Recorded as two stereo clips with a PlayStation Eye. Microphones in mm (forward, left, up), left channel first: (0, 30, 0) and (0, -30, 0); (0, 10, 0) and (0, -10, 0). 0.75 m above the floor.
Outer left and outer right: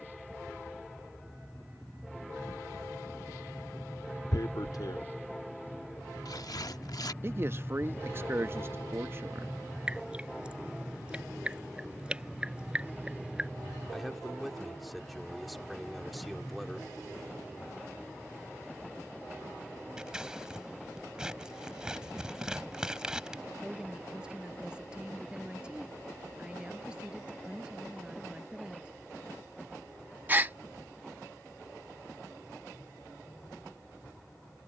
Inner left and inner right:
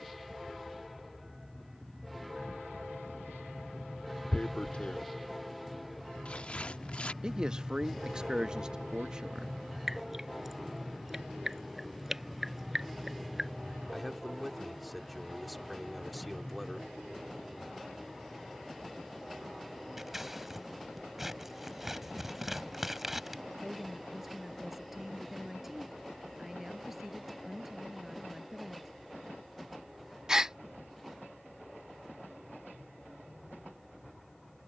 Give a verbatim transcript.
Paper tip. It gives free excursions to poor children. I have them with me, said Julius, bringing out a sealed letter. Holding the instrument thus obtained within my teeth, I now proceeded to untie the knot on my cravat.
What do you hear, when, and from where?
4.3 s tearing paper: 80° left
7.2 s a man speaking: 40° right (ahead or behind)
9.9 s dripping: 15° right (ahead or behind)
13.9 s a man speaking: centre (ahead or behind)
20.0 s scissors: 10° right (ahead or behind)
23.6 s a woman speaking: 15° right (ahead or behind)
30.3 s a gasp: 30° right (ahead or behind)